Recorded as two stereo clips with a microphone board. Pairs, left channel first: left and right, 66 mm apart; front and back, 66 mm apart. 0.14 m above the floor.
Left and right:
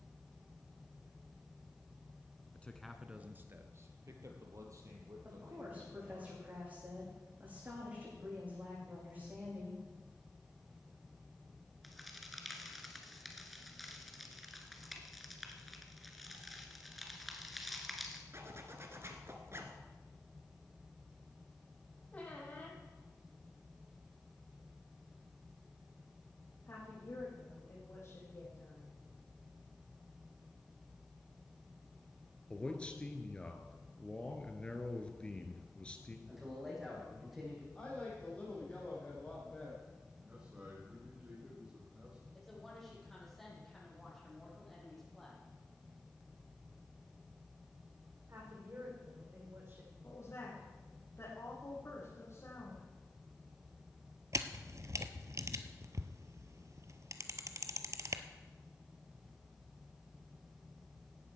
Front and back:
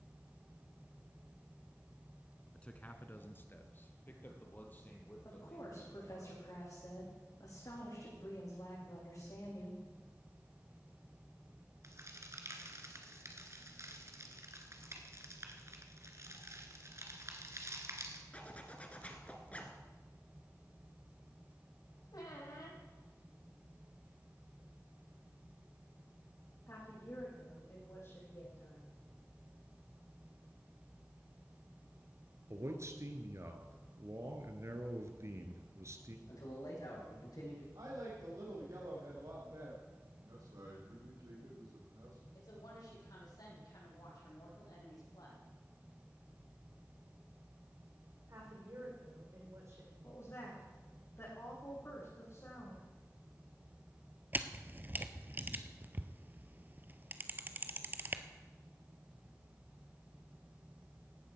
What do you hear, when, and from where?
2.5 s a man speaking: 60° left, 1.1 m; by 6.2 s 65° right, 5.5 m
5.2 s a woman speaking: 25° right, 7.5 m
11.8 s a crack: straight behind, 1.7 m
18.3 s a zipper: 60° right, 1.7 m
22.1 s a squeak: 20° left, 3 m
26.7 s a woman speaking: 50° left, 6 m
32.5 s a man speaking: 160° left, 1.7 m
36.3 s a man speaking: 5° right, 8 m
37.8 s a woman speaking: 160° left, 6 m
40.2 s a man speaking: 170° right, 5 m
42.3 s a woman speaking: 5° left, 5.5 m
48.3 s a woman speaking: 140° right, 6 m
50.0 s a woman speaking: 45° left, 5 m
54.3 s a camera shutter: 120° right, 0.8 m